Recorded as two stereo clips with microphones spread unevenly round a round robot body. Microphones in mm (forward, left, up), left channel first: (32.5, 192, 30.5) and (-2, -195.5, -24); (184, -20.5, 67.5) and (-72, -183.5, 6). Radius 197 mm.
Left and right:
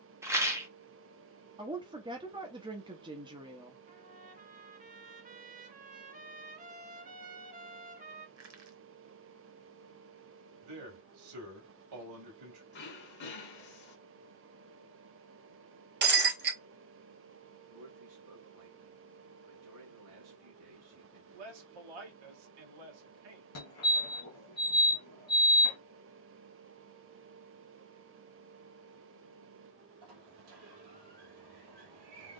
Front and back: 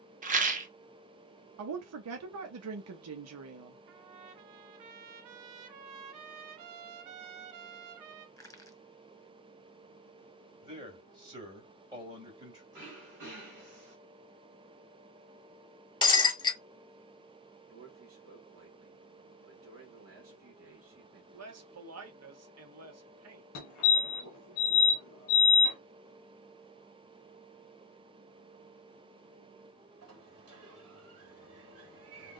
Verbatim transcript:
I won't forget about the drink of ginger ale. There, sir, all under control. Dorothy spoke lightly, but during the last few days she'd been... Less politeness and less pain.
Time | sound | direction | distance
0.2 | a rattle | 160° right | 0.7 m
1.6 | a woman speaking | 170° right | 0.6 m
3.9 | a trumpet | 165° right | 0.6 m
8.4 | crushing | 40° right | 1.2 m
10.6 | a man speaking | 75° right | 2 m
12.7 | throat clearing | 150° left | 1.0 m
16.0 | breaking glass | 30° right | 1.3 m
17.7 | a man speaking | 120° right | 1.4 m
21.3 | a man speaking | 115° right | 1.5 m
23.6 | a fire alarm | 45° left | 2.0 m
30.0 | a sliding door | 120° right | 1.7 m